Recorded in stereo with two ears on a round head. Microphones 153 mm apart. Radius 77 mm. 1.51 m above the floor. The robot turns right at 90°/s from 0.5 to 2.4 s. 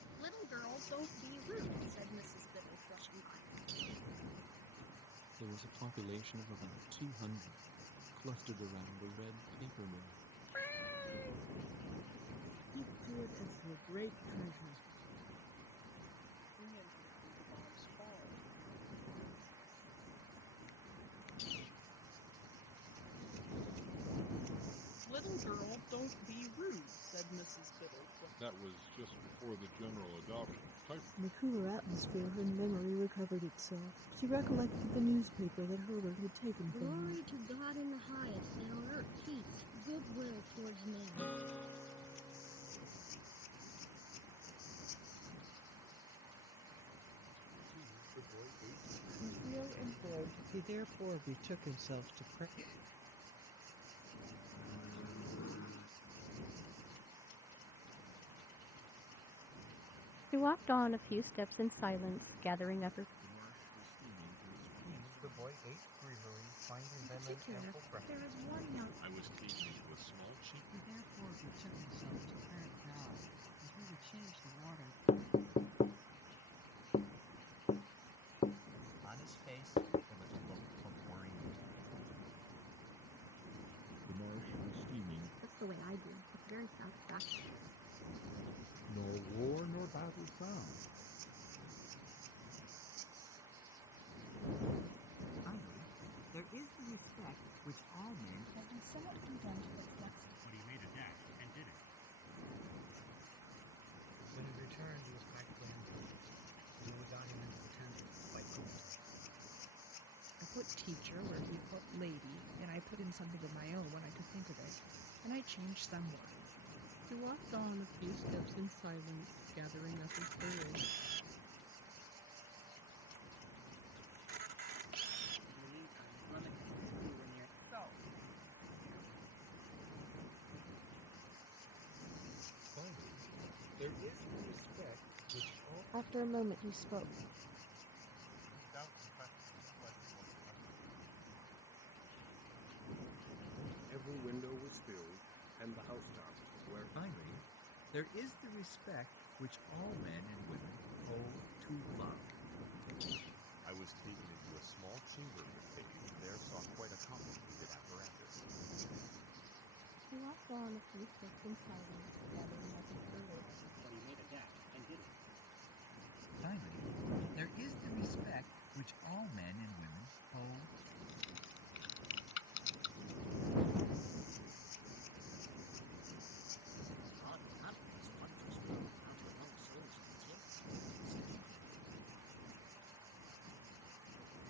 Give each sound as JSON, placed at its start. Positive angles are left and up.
{"t": 0.2, "sound": "a woman speaking", "azimuth_deg": 95}
{"t": 5.4, "sound": "a man speaking", "side_deg": -35}
{"t": 10.5, "sound": "a cat meowing", "side_deg": 10}
{"t": 12.7, "sound": "a woman speaking", "side_deg": 15}
{"t": 16.6, "sound": "a woman speaking", "side_deg": 25}
{"t": 25.1, "sound": "a woman speaking", "side_deg": 50}
{"t": 28.4, "sound": "a man speaking", "side_deg": -10}
{"t": 31.2, "sound": "a woman speaking", "side_deg": -15}
{"t": 36.7, "sound": "a woman speaking", "side_deg": -30}
{"t": 41.1, "sound": "a guitar", "side_deg": 5}
{"t": 47.7, "sound": "a man speaking", "side_deg": -85}
{"t": 49.2, "sound": "a woman speaking", "side_deg": -15}
{"t": 50.5, "sound": "a woman speaking", "side_deg": -40}
{"t": 52.6, "sound": "a gasp", "side_deg": 55}
{"t": 54.5, "sound": "a microwave", "side_deg": 80}
{"t": 60.3, "sound": "a woman speaking", "side_deg": 10}
{"t": 63.2, "sound": "a man speaking", "side_deg": -70}
{"t": 64.8, "sound": "a man speaking", "side_deg": -15}
{"t": 67.0, "sound": "a woman speaking", "side_deg": -65}
{"t": 69.0, "sound": "a man speaking", "side_deg": -80}
{"t": 70.7, "sound": "a woman speaking", "side_deg": -5}
{"t": 75.1, "sound": "knocking", "side_deg": 35}
{"t": 79.0, "sound": "a man speaking", "side_deg": 0}
{"t": 84.1, "sound": "a man speaking", "side_deg": -40}
{"t": 85.4, "sound": "a woman speaking", "side_deg": -65}
{"t": 88.9, "sound": "a man speaking", "side_deg": 55}
{"t": 95.5, "sound": "a man speaking", "side_deg": 15}
{"t": 98.5, "sound": "a woman speaking", "side_deg": -35}
{"t": 100.4, "sound": "a man speaking", "side_deg": 55}
{"t": 104.3, "sound": "a man speaking", "side_deg": -65}
{"t": 110.4, "sound": "a woman speaking", "side_deg": -60}
{"t": 117.1, "sound": "a woman speaking", "side_deg": -60}
{"t": 120.0, "sound": "a camera shutter", "side_deg": -55}
{"t": 125.5, "sound": "a man speaking", "side_deg": -65}
{"t": 127.6, "sound": "a woman speaking", "side_deg": -15}
{"t": 132.8, "sound": "a man speaking", "side_deg": -40}
{"t": 135.9, "sound": "a woman speaking", "side_deg": -30}
{"t": 138.5, "sound": "a man speaking", "side_deg": 10}
{"t": 143.9, "sound": "a man speaking", "side_deg": -15}
{"t": 146.9, "sound": "a man speaking", "side_deg": 75}
{"t": 153.6, "sound": "a man speaking", "side_deg": -20}
{"t": 160.1, "sound": "a woman speaking", "side_deg": -35}
{"t": 163.8, "sound": "a man speaking", "side_deg": -35}
{"t": 166.4, "sound": "a man speaking", "side_deg": 60}
{"t": 170.9, "sound": "a crack", "side_deg": 85}
{"t": 177.2, "sound": "a man speaking", "side_deg": -80}